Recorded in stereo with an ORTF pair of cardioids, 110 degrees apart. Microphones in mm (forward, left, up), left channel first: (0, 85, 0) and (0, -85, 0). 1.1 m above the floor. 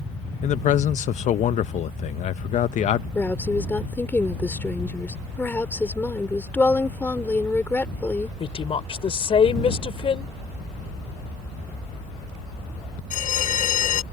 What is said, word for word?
In the presence of so wonderful a thing, I forgot the odd... Perhaps he was not thinking of the strangers. Perhaps his mind was dwelling fondly and regretfully. Pretty much the same, Mister Finn.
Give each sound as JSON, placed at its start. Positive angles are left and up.
{"t": 0.4, "sound": "a man speaking", "azimuth_deg": 50}
{"t": 3.1, "sound": "a woman speaking", "azimuth_deg": 10}
{"t": 8.4, "sound": "a woman speaking", "azimuth_deg": 35}
{"t": 13.1, "sound": "a bell", "azimuth_deg": 55}